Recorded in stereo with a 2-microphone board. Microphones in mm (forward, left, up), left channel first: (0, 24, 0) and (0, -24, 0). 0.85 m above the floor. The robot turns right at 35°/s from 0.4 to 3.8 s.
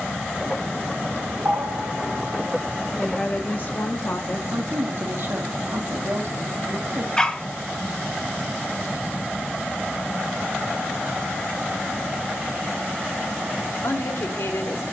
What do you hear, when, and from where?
1.4 s a bell: 50° right (ahead or behind), 4 m; by 2.9 s centre (ahead or behind), 4 m
3.0 s a woman speaking: 15° left (ahead or behind), 1.1 m; by 4.4 s 45° left (ahead or behind), 1.1 m
4.5 s a woman speaking: 60° right (ahead or behind), 1.5 m
7.2 s a dog barking: 15° left (ahead or behind), 1.0 m
13.8 s a woman speaking: 70° left (ahead or behind), 2 m